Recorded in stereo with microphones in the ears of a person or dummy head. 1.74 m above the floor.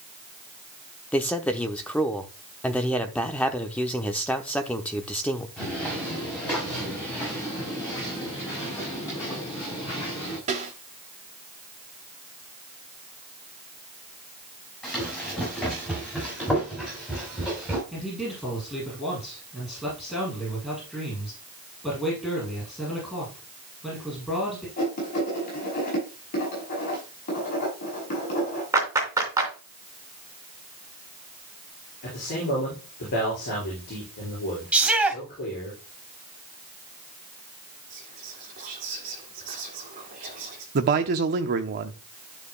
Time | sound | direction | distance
1.1 | a man speaking | 5° left (ahead or behind) | 0.9 m
5.6 | footsteps | 10° left (ahead or behind) | 5.5 m
10.5 | a snare drum | 35° right (ahead or behind) | 2.5 m
14.8 | running footsteps | 10° left (ahead or behind) | 6.5 m
17.9 | a man speaking | 5° left (ahead or behind) | 6 m
24.8 | writing | 45° left (ahead or behind) | 6.5 m
28.7 | a clap | 15° right (ahead or behind) | 3.5 m
32.0 | a man speaking | 55° left (ahead or behind) | 5 m
34.7 | a shout | 5° right (ahead or behind) | 1.3 m
37.9 | whispering | 40° right (ahead or behind) | 2.5 m
40.8 | a man speaking | 35° right (ahead or behind) | 0.8 m